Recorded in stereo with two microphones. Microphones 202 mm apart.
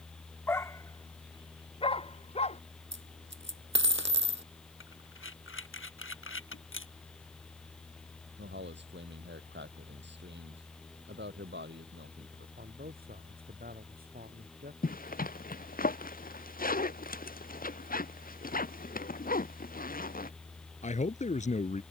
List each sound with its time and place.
0.5 s a dog barking: 10° left (ahead or behind); by 2.6 s 30° left (ahead or behind)
2.9 s a dropped coin: 70° right (ahead or behind)
4.8 s breathing: 85° left
8.4 s a man speaking: 60° right (ahead or behind)
12.6 s a man speaking: 45° right (ahead or behind)
14.8 s a zipper: 45° left (ahead or behind)
20.8 s a man speaking: 35° left (ahead or behind)